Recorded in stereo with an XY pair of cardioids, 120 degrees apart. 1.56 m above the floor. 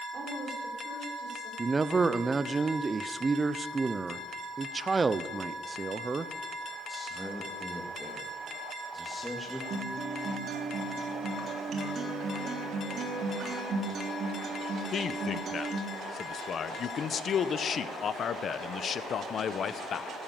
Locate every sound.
0.1 s a woman speaking: 35° right, 6.5 m
1.6 s a man speaking: 25° right, 0.8 m
6.9 s a man speaking: straight ahead, 2 m
9.7 s a guitar: 50° right, 3 m
14.9 s a man speaking: 45° left, 0.8 m